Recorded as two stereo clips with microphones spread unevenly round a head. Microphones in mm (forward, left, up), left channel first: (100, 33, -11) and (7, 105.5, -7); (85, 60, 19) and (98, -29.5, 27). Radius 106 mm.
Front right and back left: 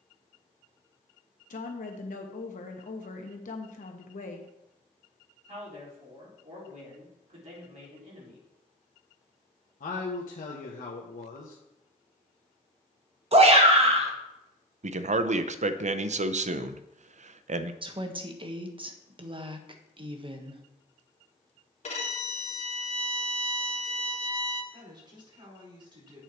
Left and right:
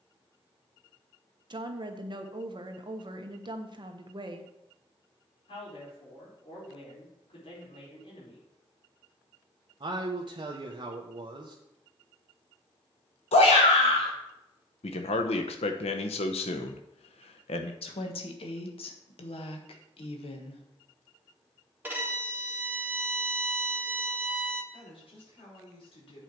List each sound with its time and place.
1.5 s a woman speaking: 45° right, 1.4 m
5.5 s a man speaking: 120° left, 5 m
9.8 s a man speaking: 50° right, 1.0 m
13.3 s a shout: 110° left, 1.6 m
14.8 s a man speaking: 120° left, 0.7 m
17.8 s a woman speaking: 95° left, 1.4 m
21.8 s a violin: 15° right, 2 m
24.7 s a woman speaking: 95° left, 5 m